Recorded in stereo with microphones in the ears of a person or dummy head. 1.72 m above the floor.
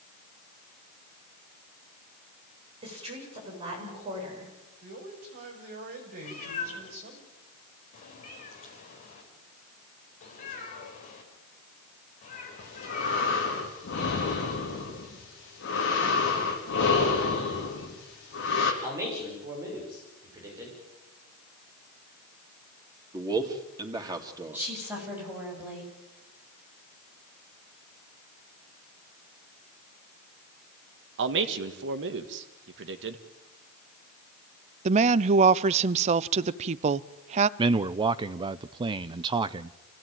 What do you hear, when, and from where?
2.8 s a woman speaking: 35° right (ahead or behind), 8.5 m
4.8 s a man speaking: 50° right (ahead or behind), 6.5 m
6.2 s a cat meowing: 40° left (ahead or behind), 4.5 m
12.6 s breathing: 55° left (ahead or behind), 4 m
18.8 s a man speaking: 20° right (ahead or behind), 6.5 m
23.1 s a man speaking: 20° right (ahead or behind), 3 m
24.5 s a woman speaking: 10° right (ahead or behind), 8.5 m
31.2 s a man speaking: 70° right (ahead or behind), 2.0 m
34.9 s a woman speaking: 40° right (ahead or behind), 0.7 m
37.6 s a man speaking: 25° right (ahead or behind), 0.6 m